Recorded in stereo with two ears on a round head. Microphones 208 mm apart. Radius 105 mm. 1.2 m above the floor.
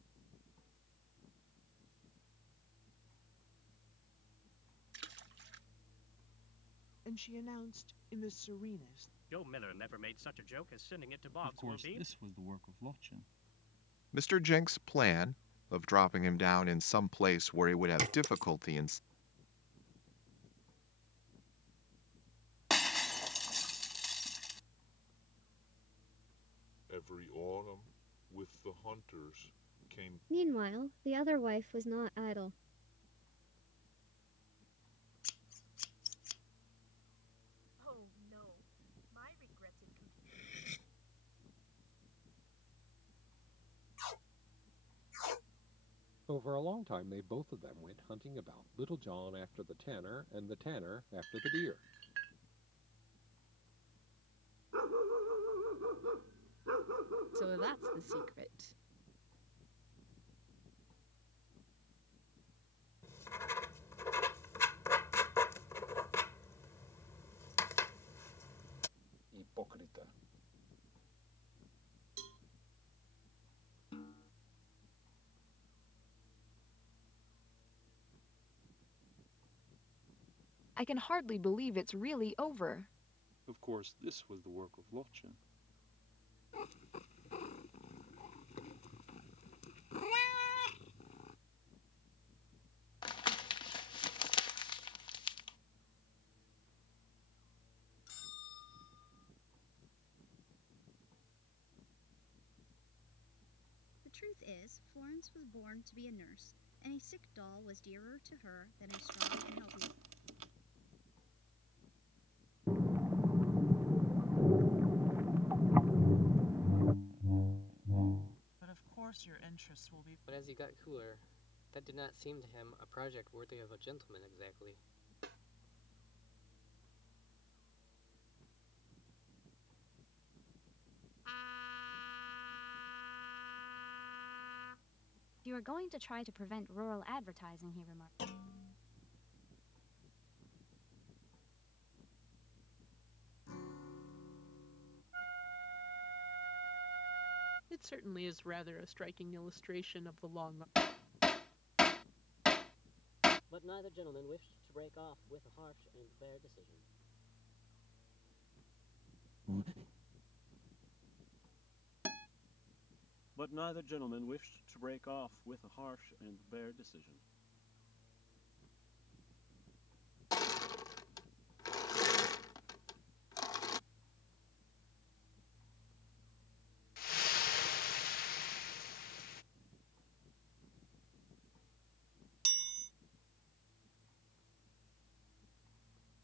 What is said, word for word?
And she announced in the serenest, Joe Miller never made such a joke as sending it to Bob's. Of course, this was the work of Lottchen. Mister Jenks' plan of dropping him down in some place where he would have difficulty in every autumn with the hunters came. Meanwhile, the other wife was not idle. Oh no, my regretted computer. Over a long time, they both of them went hunting about, Little John after the tanner, and the tanner after the deer. So that's the secret. Hipócrita. I can hardly believe it's really over. Of course, this was the work of Lottchen. The truth is, Florence was born to be a nurse, and a sick doll was dearer to her than a strong and healthy one. But of course your interests will be... But as he got cooler, that did not seem to him a project worthy of a gentleman exactly. You are going to try to prevent rural advertising, he remarked. It certainly is rather a striking illustration of the long... But neither gentleman wished to break off with a harsh and fair decision. But neither gentleman wished to break off with a harsh and bare decision.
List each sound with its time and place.
4.9 s a splash: 50° right (ahead or behind)
7.0 s a woman speaking: 25° left (ahead or behind)
9.3 s a man speaking: 60° left (ahead or behind)
11.4 s a man speaking: 30° right (ahead or behind)
14.1 s a man speaking: 45° left (ahead or behind)
18.0 s a clink: 35° right (ahead or behind)
22.7 s breaking glass: centre (ahead or behind)
26.9 s a man speaking: 30° left (ahead or behind)
30.3 s a woman speaking: 30° right (ahead or behind)
35.2 s scissors: 75° left (ahead or behind)
37.8 s a woman speaking: 60° right (ahead or behind)
40.2 s cutlery clinking: 30° left (ahead or behind)
44.0 s tape being pulled: 75° left (ahead or behind)
46.3 s a man speaking: 20° right (ahead or behind)
51.2 s a clink: 60° right (ahead or behind)
54.7 s a dog barking: 55° right (ahead or behind)
57.4 s a woman speaking: 45° right (ahead or behind)
63.0 s writing: 10° left (ahead or behind)
69.3 s a man speaking: 20° right (ahead or behind)
72.2 s a cowbell: 60° right (ahead or behind)
73.9 s a snare drum: 20° left (ahead or behind)
80.8 s a woman speaking: 5° left (ahead or behind)
83.5 s a man speaking: 30° right (ahead or behind)
86.5 s a cat meowing: 30° left (ahead or behind)
93.0 s crumpling: 20° left (ahead or behind)
98.1 s a bell: 65° left (ahead or behind)
104.0 s a woman speaking: 65° left (ahead or behind)
108.9 s a rattle: 60° right (ahead or behind)
112.7 s breathing: 10° right (ahead or behind)
115.9 s a whoosh: 30° right (ahead or behind)
118.6 s a woman speaking: 60° left (ahead or behind)
120.3 s a man speaking: 20° left (ahead or behind)
125.2 s a snare drum: 50° right (ahead or behind)
131.2 s a trumpet: 55° left (ahead or behind)
135.4 s a woman speaking: 5° left (ahead or behind)
138.2 s a clunk: 50° left (ahead or behind)
143.5 s a guitar: 60° left (ahead or behind)
145.1 s a flute: 50° right (ahead or behind)
147.7 s a woman speaking: centre (ahead or behind)
150.8 s hammering: 5° left (ahead or behind)
153.5 s a man speaking: 25° left (ahead or behind)
159.5 s breathing: 25° right (ahead or behind)
162.1 s a guitar: 10° right (ahead or behind)
163.4 s a man speaking: 15° left (ahead or behind)
170.3 s crushing: 15° left (ahead or behind)
177.0 s a splash: 40° left (ahead or behind)
182.4 s a chime: 25° right (ahead or behind)